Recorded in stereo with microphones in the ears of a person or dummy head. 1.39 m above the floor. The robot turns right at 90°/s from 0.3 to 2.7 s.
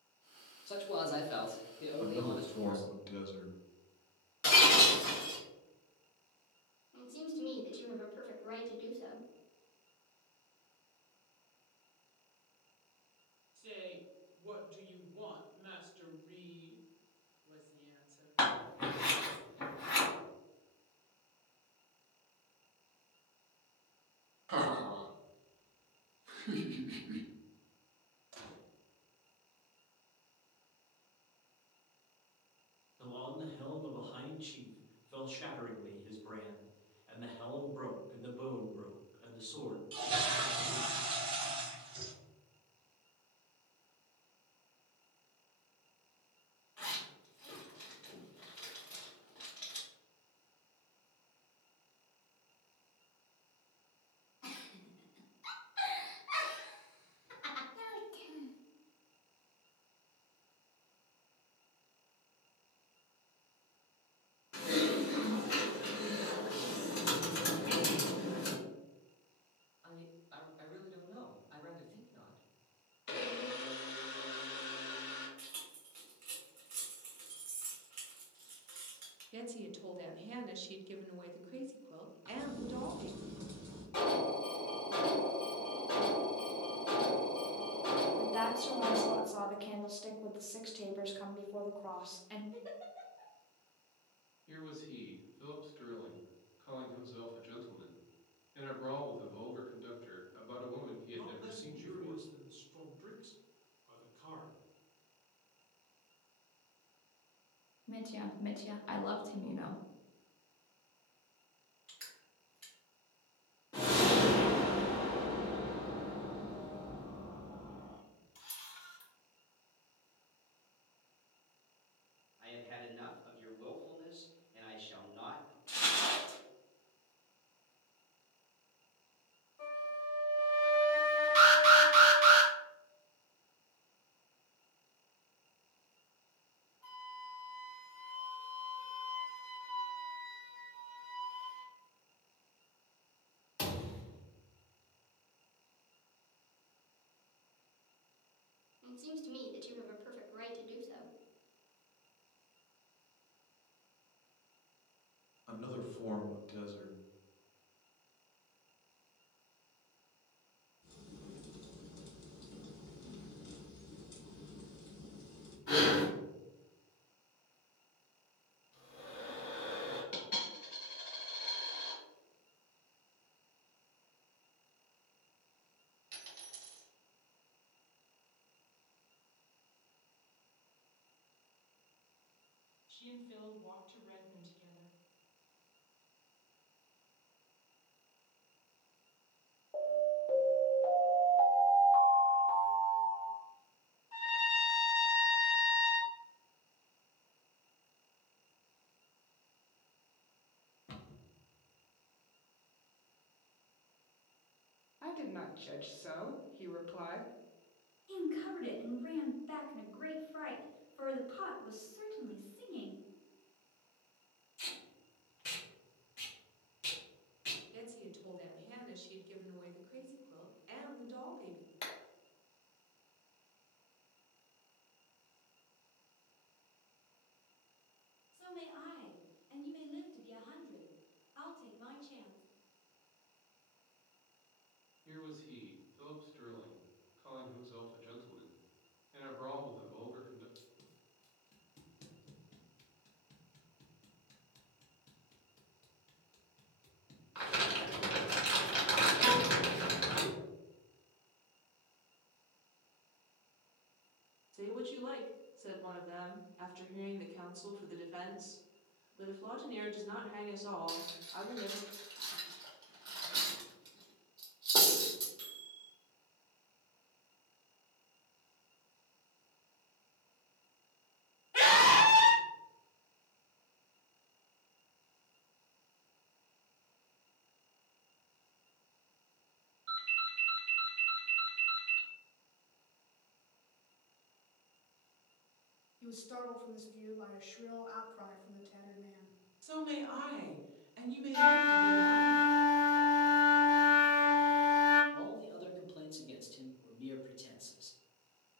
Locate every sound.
0.7 s a man speaking: 35° left, 0.7 m; by 2.9 s 140° right, 0.7 m
2.0 s a man speaking: 5° right, 0.6 m; by 3.6 s 55° left, 0.6 m
4.4 s breaking glass: 45° left (ahead or behind), 1.1 m
6.9 s a woman speaking: 65° left (ahead or behind), 1.3 m
13.6 s a woman speaking: 40° right (ahead or behind), 0.7 m
18.4 s scissors: 25° left (ahead or behind), 1.6 m
24.5 s laughter: 65° right (ahead or behind), 0.5 m
28.3 s a gunshot: 70° right (ahead or behind), 0.6 m
33.0 s a man speaking: 5° left (ahead or behind), 1.1 m
39.9 s a toilet flushing: 25° right (ahead or behind), 0.5 m
46.8 s a zipper: 10° left (ahead or behind), 1.0 m
54.4 s a giggle: 55° left (ahead or behind), 1.7 m
57.8 s a child speaking: 70° left (ahead or behind), 0.6 m
64.5 s typing on a keyboard: 65° left (ahead or behind), 1.2 m
69.8 s a man speaking: 10° right (ahead or behind), 1.3 m
73.1 s a blender: 55° left (ahead or behind), 0.7 m
75.4 s keys jangling: 40° right (ahead or behind), 0.8 m
79.3 s a woman speaking: 35° right (ahead or behind), 0.5 m
82.2 s a crack: 15° right (ahead or behind), 0.5 m
83.9 s an alarm: 65° left (ahead or behind), 1.2 m
88.2 s a woman speaking: centre (ahead or behind), 0.6 m
92.5 s a giggle: 15° right (ahead or behind), 1.1 m
94.5 s a man speaking: 60° left (ahead or behind), 1.2 m
101.1 s a man speaking: 50° right (ahead or behind), 0.7 m
107.9 s a woman speaking: 55° left (ahead or behind), 0.7 m
111.9 s crushing: centre (ahead or behind), 1.3 m
113.7 s a whoosh: 20° left (ahead or behind), 0.6 m
118.3 s a camera shutter: 40° left (ahead or behind), 1.1 m
122.4 s a man speaking: 25° right (ahead or behind), 1.1 m
125.7 s crumpling: 15° left (ahead or behind), 0.7 m
129.6 s a flute: 45° left (ahead or behind), 0.8 m
131.3 s an alarm: 35° right (ahead or behind), 0.7 m
136.8 s a flute: 5° right (ahead or behind), 1.1 m
143.6 s a thud: 45° left (ahead or behind), 1.6 m
148.8 s a woman speaking: 70° right (ahead or behind), 0.8 m
155.5 s a man speaking: 80° left, 0.9 m
160.8 s a crack: 60° left (ahead or behind), 1.2 m
165.7 s breathing: 45° left (ahead or behind), 1.4 m
168.7 s breathing: 60° left (ahead or behind), 1.0 m
170.1 s a dropped coin: 50° left (ahead or behind), 1.9 m
176.1 s a dropped coin: 50° right (ahead or behind), 1.0 m
182.9 s a woman speaking: 50° left (ahead or behind), 1.2 m
189.7 s an alarm: 10° left (ahead or behind), 0.8 m
194.1 s a trumpet: 80° left, 1.3 m
200.9 s a cupboard door: 60° left (ahead or behind), 0.5 m
205.0 s a woman speaking: 15° left (ahead or behind), 0.6 m
208.1 s a woman speaking: 75° left (ahead or behind), 1.5 m
214.6 s tape being pulled: 70° left (ahead or behind), 1.0 m
217.7 s a woman speaking: 65° right (ahead or behind), 0.8 m
221.8 s a clap: 30° left (ahead or behind), 0.5 m
228.3 s a woman speaking: 60° left (ahead or behind), 1.3 m
235.1 s a man speaking: 20° right (ahead or behind), 1.0 m
240.6 s tape being pulled: 45° left (ahead or behind), 0.7 m
247.3 s crumpling: 5° right (ahead or behind), 0.9 m
249.2 s a piano: 45° right (ahead or behind), 0.6 m
254.5 s a woman speaking: 35° right (ahead or behind), 0.9 m
260.9 s cutlery clinking: 20° right (ahead or behind), 0.6 m
265.4 s a microwave: 25° right (ahead or behind), 0.7 m
271.5 s a scream: 75° left (ahead or behind), 1.5 m
279.9 s a ringtone: 75° right (ahead or behind), 0.9 m
286.0 s a man speaking: 60° left (ahead or behind), 1.1 m
289.6 s a woman speaking: 55° right (ahead or behind), 0.8 m
291.3 s a flute: 20° left (ahead or behind), 0.6 m
295.1 s a man speaking: 30° left (ahead or behind), 0.7 m